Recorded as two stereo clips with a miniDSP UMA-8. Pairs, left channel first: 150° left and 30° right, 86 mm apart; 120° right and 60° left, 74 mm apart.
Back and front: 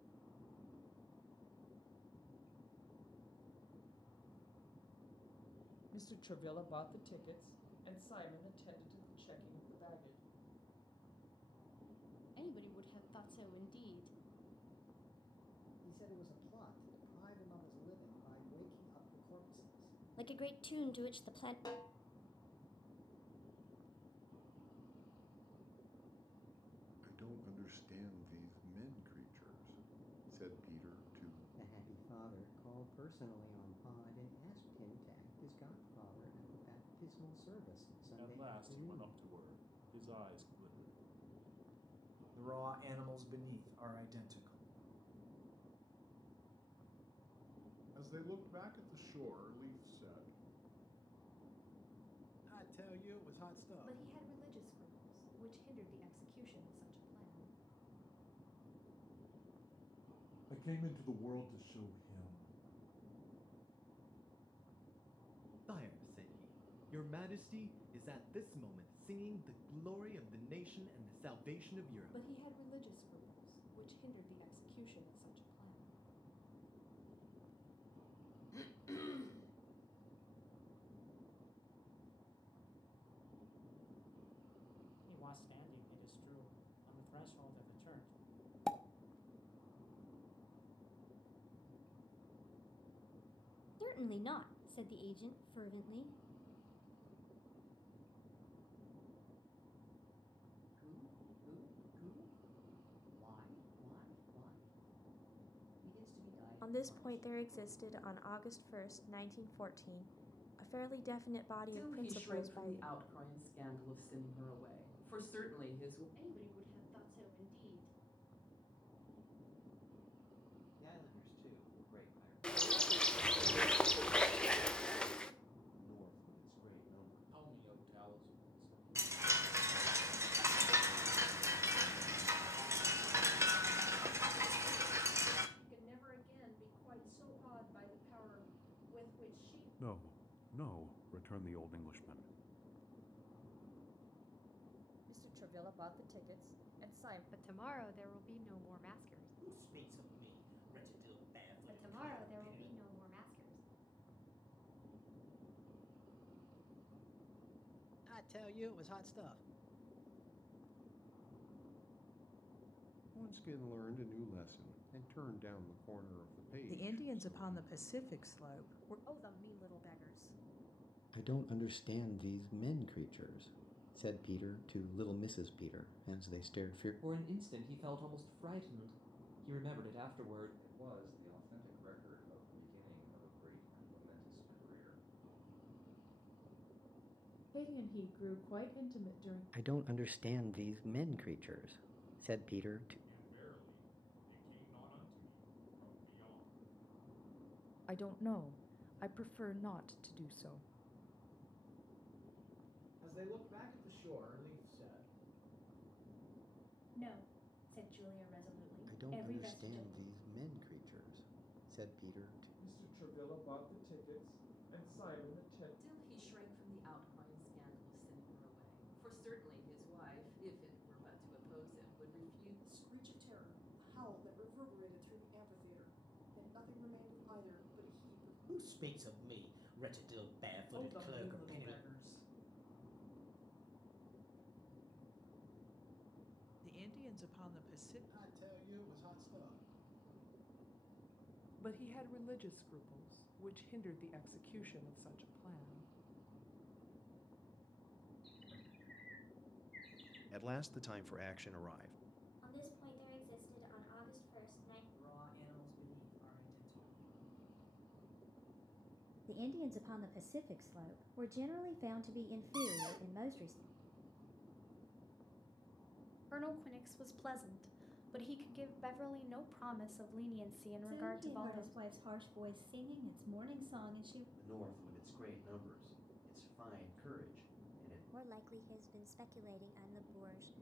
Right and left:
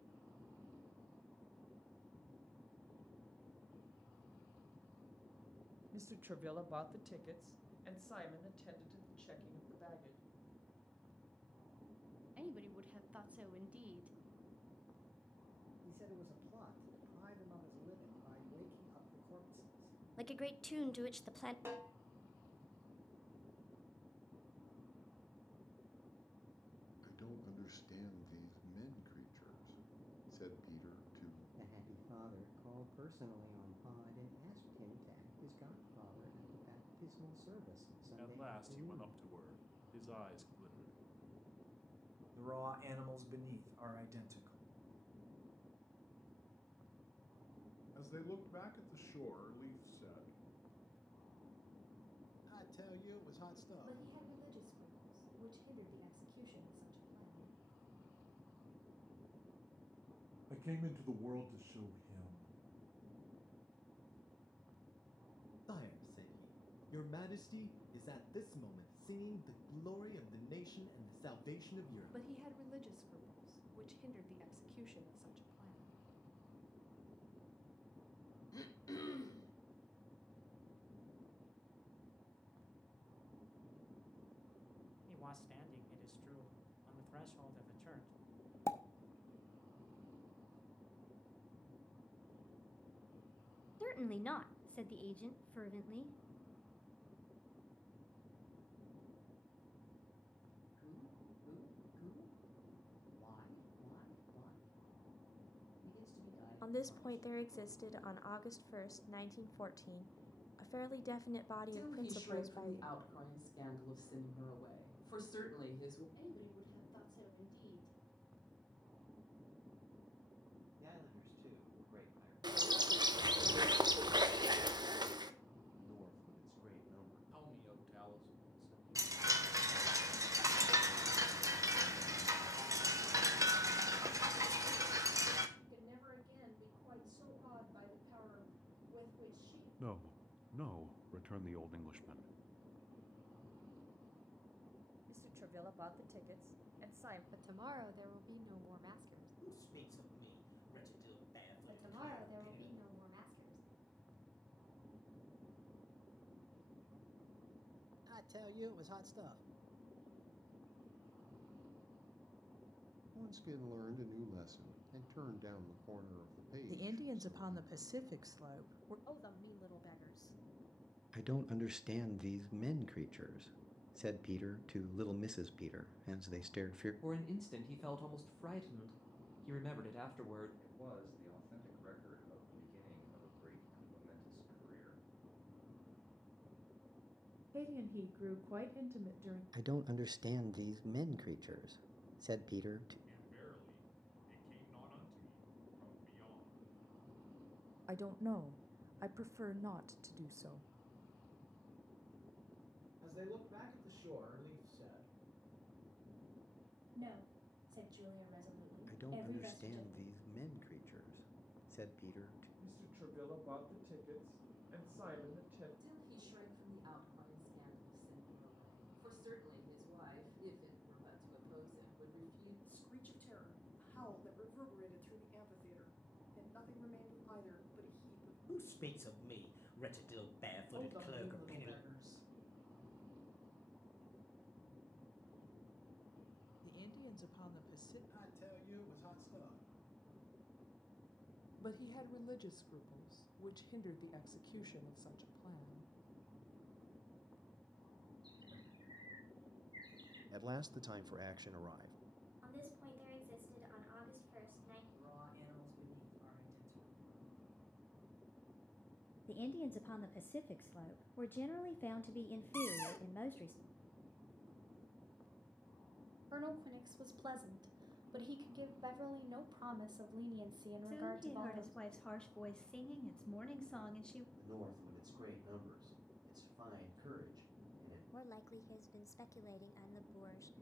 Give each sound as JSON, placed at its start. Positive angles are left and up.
{"t": 5.9, "sound": "a woman speaking", "azimuth_deg": 100, "distance_m": 0.6}
{"t": 12.4, "sound": "a woman speaking", "azimuth_deg": 130, "distance_m": 1.2}
{"t": 15.8, "sound": "a man speaking", "azimuth_deg": 120, "distance_m": 1.3}
{"t": 20.2, "sound": "a woman speaking", "azimuth_deg": 150, "distance_m": 0.8}
{"t": 21.6, "sound": "a snare drum", "azimuth_deg": 115, "distance_m": 3.5}
{"t": 27.0, "sound": "a man speaking", "azimuth_deg": -90, "distance_m": 1.4}
{"t": 31.6, "sound": "a man speaking", "azimuth_deg": 100, "distance_m": 1.0}
{"t": 38.2, "sound": "a man speaking", "azimuth_deg": -30, "distance_m": 1.4}
{"t": 42.4, "sound": "a man speaking", "azimuth_deg": 15, "distance_m": 1.7}
{"t": 48.0, "sound": "a man speaking", "azimuth_deg": -75, "distance_m": 1.5}
{"t": 52.5, "sound": "a man speaking", "azimuth_deg": -145, "distance_m": 1.1}
{"t": 53.8, "sound": "a woman speaking", "azimuth_deg": 55, "distance_m": 1.9}
{"t": 60.5, "sound": "a man speaking", "azimuth_deg": 110, "distance_m": 1.3}
{"t": 65.7, "sound": "a man speaking", "azimuth_deg": -105, "distance_m": 0.9}
{"t": 72.1, "sound": "a woman speaking", "azimuth_deg": 140, "distance_m": 1.8}
{"t": 78.5, "sound": "throat clearing", "azimuth_deg": -155, "distance_m": 1.6}
{"t": 85.1, "sound": "a man speaking", "azimuth_deg": 155, "distance_m": 1.7}
{"t": 88.7, "sound": "a pop", "azimuth_deg": -130, "distance_m": 0.7}
{"t": 93.8, "sound": "a woman speaking", "azimuth_deg": 165, "distance_m": 0.9}
{"t": 100.8, "sound": "a man speaking", "azimuth_deg": -85, "distance_m": 2.5}
{"t": 106.6, "sound": "a woman speaking", "azimuth_deg": -160, "distance_m": 0.6}
{"t": 111.7, "sound": "a woman speaking", "azimuth_deg": -140, "distance_m": 3.0}
{"t": 116.2, "sound": "a woman speaking", "azimuth_deg": -130, "distance_m": 4.0}
{"t": 120.8, "sound": "a man speaking", "azimuth_deg": 105, "distance_m": 2.0}
{"t": 122.4, "sound": "a bird", "azimuth_deg": 70, "distance_m": 0.9}
{"t": 125.8, "sound": "a man speaking", "azimuth_deg": 150, "distance_m": 1.5}
{"t": 127.3, "sound": "a man speaking", "azimuth_deg": -30, "distance_m": 3.0}
{"t": 128.9, "sound": "a chime", "azimuth_deg": 25, "distance_m": 1.2}
{"t": 135.6, "sound": "a woman speaking", "azimuth_deg": 75, "distance_m": 4.5}
{"t": 139.8, "sound": "a man speaking", "azimuth_deg": 120, "distance_m": 0.5}
{"t": 145.1, "sound": "a woman speaking", "azimuth_deg": 10, "distance_m": 0.9}
{"t": 147.3, "sound": "a woman speaking", "azimuth_deg": 75, "distance_m": 0.9}
{"t": 149.4, "sound": "a man speaking", "azimuth_deg": -85, "distance_m": 3.0}
{"t": 151.7, "sound": "a woman speaking", "azimuth_deg": 45, "distance_m": 2.5}
{"t": 158.1, "sound": "a man speaking", "azimuth_deg": 70, "distance_m": 0.6}
{"t": 163.2, "sound": "a man speaking", "azimuth_deg": 85, "distance_m": 1.0}
{"t": 166.7, "sound": "a woman speaking", "azimuth_deg": 95, "distance_m": 0.8}
{"t": 169.1, "sound": "a woman speaking", "azimuth_deg": -155, "distance_m": 1.0}
{"t": 171.1, "sound": "a man speaking", "azimuth_deg": 140, "distance_m": 0.6}
{"t": 177.0, "sound": "a man speaking", "azimuth_deg": -35, "distance_m": 1.1}
{"t": 180.6, "sound": "a man speaking", "azimuth_deg": -40, "distance_m": 3.0}
{"t": 187.5, "sound": "a woman speaking", "azimuth_deg": 115, "distance_m": 1.0}
{"t": 189.5, "sound": "a man speaking", "azimuth_deg": 40, "distance_m": 0.5}
{"t": 193.1, "sound": "a man speaking", "azimuth_deg": 150, "distance_m": 5.5}
{"t": 197.9, "sound": "a woman speaking", "azimuth_deg": 80, "distance_m": 0.6}
{"t": 203.0, "sound": "a man speaking", "azimuth_deg": 25, "distance_m": 4.0}
{"t": 206.9, "sound": "a woman speaking", "azimuth_deg": 75, "distance_m": 3.5}
{"t": 208.9, "sound": "a man speaking", "azimuth_deg": -70, "distance_m": 0.9}
{"t": 212.6, "sound": "a woman speaking", "azimuth_deg": 125, "distance_m": 1.8}
{"t": 215.8, "sound": "a woman speaking", "azimuth_deg": 60, "distance_m": 5.0}
{"t": 222.6, "sound": "a woman speaking", "azimuth_deg": -55, "distance_m": 3.5}
{"t": 228.5, "sound": "a man speaking", "azimuth_deg": -70, "distance_m": 1.3}
{"t": 230.7, "sound": "a woman speaking", "azimuth_deg": 90, "distance_m": 3.0}
{"t": 236.6, "sound": "a woman speaking", "azimuth_deg": -115, "distance_m": 1.0}
{"t": 238.1, "sound": "a man speaking", "azimuth_deg": -65, "distance_m": 2.5}
{"t": 241.6, "sound": "a woman speaking", "azimuth_deg": -140, "distance_m": 1.1}
{"t": 248.2, "sound": "a bird", "azimuth_deg": 65, "distance_m": 5.5}
{"t": 250.3, "sound": "a man speaking", "azimuth_deg": 60, "distance_m": 0.5}
{"t": 252.4, "sound": "a woman speaking", "azimuth_deg": 120, "distance_m": 4.0}
{"t": 254.9, "sound": "a man speaking", "azimuth_deg": 105, "distance_m": 4.0}
{"t": 259.3, "sound": "a woman speaking", "azimuth_deg": -70, "distance_m": 0.7}
{"t": 262.5, "sound": "a cupboard door", "azimuth_deg": -65, "distance_m": 0.9}
{"t": 266.3, "sound": "a woman speaking", "azimuth_deg": 60, "distance_m": 1.7}
{"t": 270.9, "sound": "a woman speaking", "azimuth_deg": -45, "distance_m": 1.7}
{"t": 274.4, "sound": "a man speaking", "azimuth_deg": 55, "distance_m": 4.0}
{"t": 278.1, "sound": "a woman speaking", "azimuth_deg": -85, "distance_m": 0.8}